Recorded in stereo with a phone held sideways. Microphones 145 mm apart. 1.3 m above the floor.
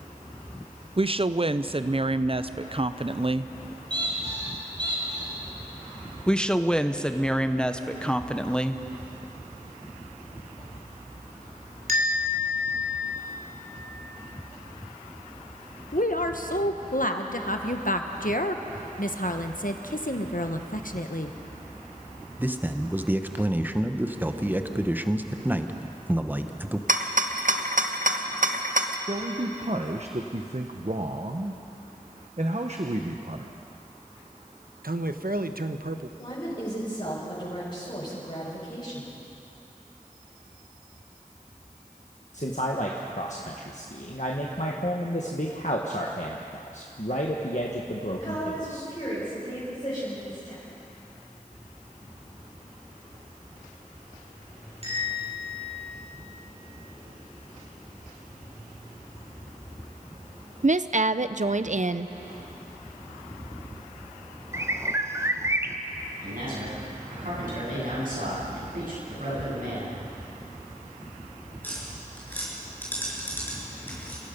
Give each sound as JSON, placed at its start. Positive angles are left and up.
{"t": 1.0, "sound": "a woman speaking", "side_deg": -40, "distance_m": 0.6}
{"t": 3.9, "sound": "a squeak", "side_deg": -30, "distance_m": 6.5}
{"t": 6.3, "sound": "a woman speaking", "side_deg": 5, "distance_m": 0.8}
{"t": 11.9, "sound": "a bell", "side_deg": -70, "distance_m": 3.5}
{"t": 15.9, "sound": "a woman speaking", "side_deg": 70, "distance_m": 1.2}
{"t": 22.4, "sound": "a man speaking", "side_deg": -15, "distance_m": 0.9}
{"t": 26.9, "sound": "a rattle", "side_deg": -65, "distance_m": 1.2}
{"t": 29.1, "sound": "a man speaking", "side_deg": -50, "distance_m": 1.0}
{"t": 34.8, "sound": "a man speaking", "side_deg": -85, "distance_m": 1.0}
{"t": 36.2, "sound": "a woman speaking", "side_deg": 40, "distance_m": 6.0}
{"t": 42.3, "sound": "a man speaking", "side_deg": 55, "distance_m": 1.5}
{"t": 48.1, "sound": "a woman speaking", "side_deg": 35, "distance_m": 7.0}
{"t": 54.8, "sound": "a bell", "side_deg": -45, "distance_m": 7.0}
{"t": 60.6, "sound": "a woman speaking", "side_deg": -55, "distance_m": 0.5}
{"t": 64.5, "sound": "a bird", "side_deg": -20, "distance_m": 0.8}
{"t": 66.2, "sound": "a man speaking", "side_deg": -75, "distance_m": 9.0}
{"t": 71.6, "sound": "tapping", "side_deg": 15, "distance_m": 6.0}